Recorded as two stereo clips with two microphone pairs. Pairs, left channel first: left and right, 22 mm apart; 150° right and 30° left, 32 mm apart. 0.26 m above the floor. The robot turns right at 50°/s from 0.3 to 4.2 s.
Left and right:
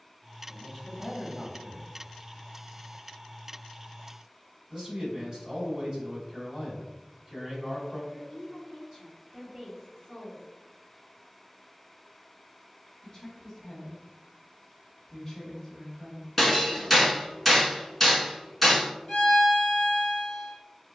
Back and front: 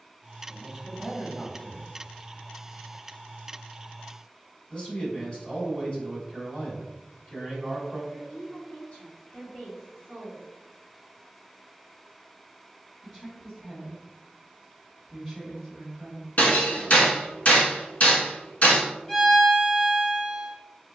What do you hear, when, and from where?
0.5 s a man speaking: 70° left, 1.4 m; by 1.9 s 140° left, 1.4 m
4.7 s a man speaking: 125° right, 2.0 m
8.1 s a woman speaking: 165° right, 1.8 m
13.0 s a woman speaking: 150° left, 1.5 m
16.4 s hammering: 175° left, 0.9 m
19.1 s a violin: 145° left, 1.9 m